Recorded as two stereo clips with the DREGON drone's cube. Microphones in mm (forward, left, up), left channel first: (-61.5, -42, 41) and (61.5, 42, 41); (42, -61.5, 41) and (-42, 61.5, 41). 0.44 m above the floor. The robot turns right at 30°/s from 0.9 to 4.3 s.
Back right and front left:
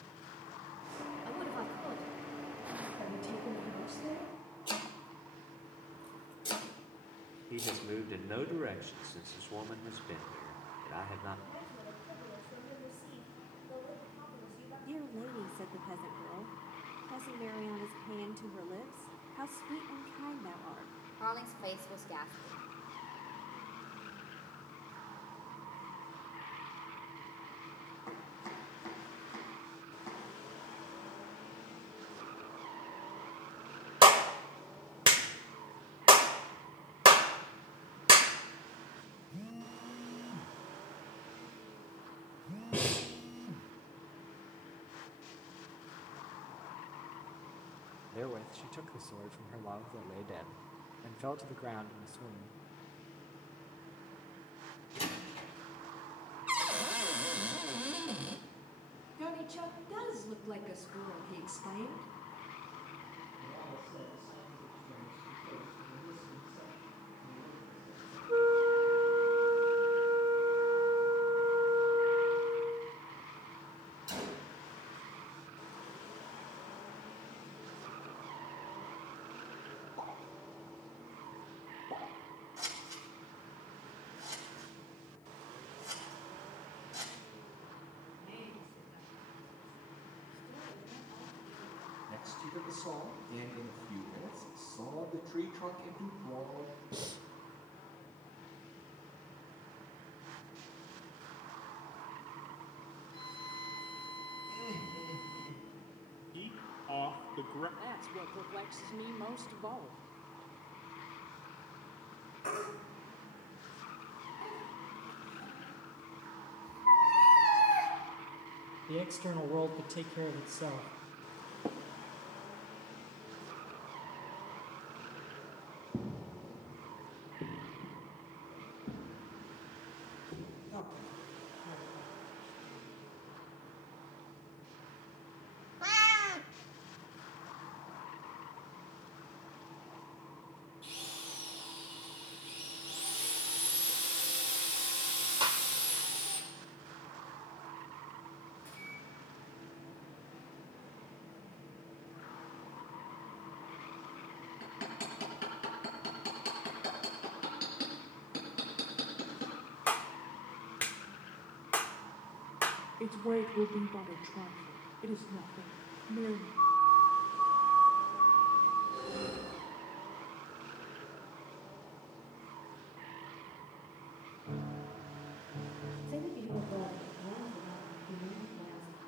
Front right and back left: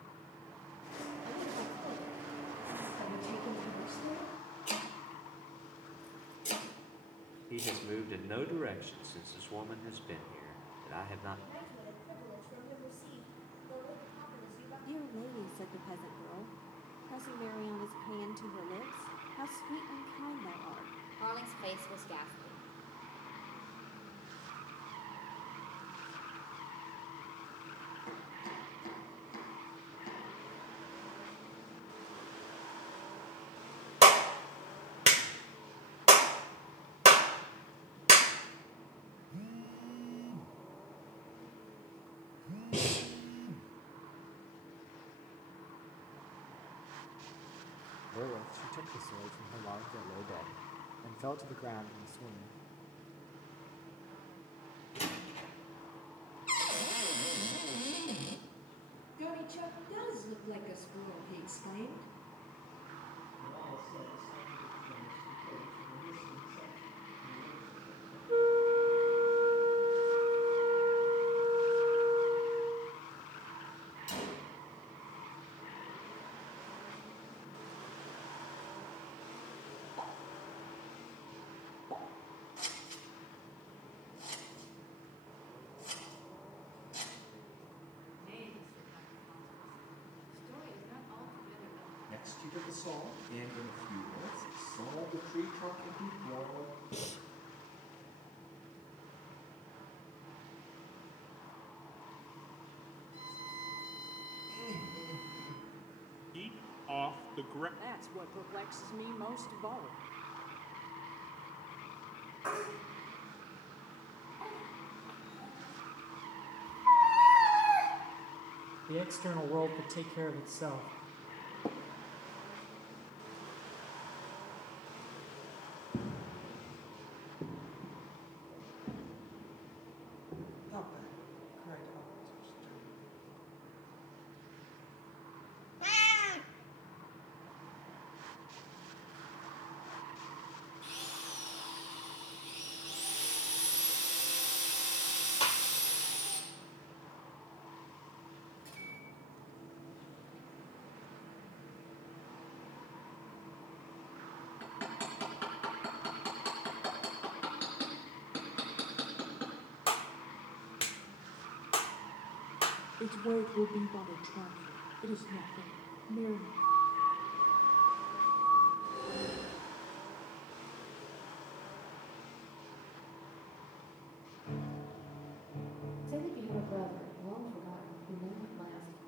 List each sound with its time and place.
1.2 s a woman speaking: 135° left, 3.5 m; by 2.9 s straight behind, 3.5 m
3.0 s a woman speaking: 100° right, 9.5 m; by 4.3 s 60° right, 9.5 m
4.7 s chopping: 90° right, 1.5 m
7.5 s a man speaking: 75° left, 1.2 m
11.4 s a woman speaking: 95° right, 10 m
14.9 s a woman speaking: 25° right, 0.8 m
21.2 s a woman speaking: 85° right, 1.1 m
28.1 s chopping: 75° right, 4 m
34.0 s a clap: 85° left, 1.2 m
39.3 s a phone buzzing: 125° left, 0.5 m
42.7 s breathing: 70° right, 2 m
48.1 s a man speaking: 40° right, 0.8 m
55.0 s a door slam: 100° right, 3 m
56.5 s a cupboard door: 45° right, 1.0 m
59.2 s a woman speaking: 55° right, 4.5 m
63.4 s a man speaking: 85° right, 6.5 m
68.3 s a flute: 85° left, 1.0 m
74.1 s a gunshot: 30° right, 2.5 m
80.0 s a pop: 110° right, 2.5 m
82.6 s scissors: 30° right, 3 m
88.2 s a woman speaking: 150° right, 5 m
92.1 s a man speaking: 80° right, 4.5 m
96.9 s breathing: 25° right, 0.8 m
103.1 s a violin: 165° left, 1.8 m
104.5 s laughter: 65° right, 3 m
106.3 s a man speaking: 150° right, 0.8 m
107.8 s a woman speaking: 75° left, 0.9 m
112.4 s a baby crying: 155° right, 3 m
118.9 s a man speaking: 60° left, 1.2 m
121.7 s tapping: 15° right, 1.1 m
125.9 s footsteps: 45° right, 0.5 m; by 131.1 s 160° right, 3 m
130.7 s a woman speaking: 115° right, 3.5 m
135.8 s a cat meowing: 30° right, 0.5 m
140.8 s a drill: 95° right, 4.5 m
145.4 s a gunshot: 15° right, 1.0 m
148.6 s a microwave: 70° right, 7 m
154.6 s hammering: 130° right, 4.5 m
159.9 s a clap: 75° right, 0.9 m
163.0 s a woman speaking: 35° right, 1.0 m
166.6 s a siren: 65° right, 3 m; by 168.7 s 100° right, 4 m
168.8 s a whoosh: 95° right, 4 m
174.5 s a piano: 15° right, 0.5 m
176.1 s a woman speaking: 120° right, 7.5 m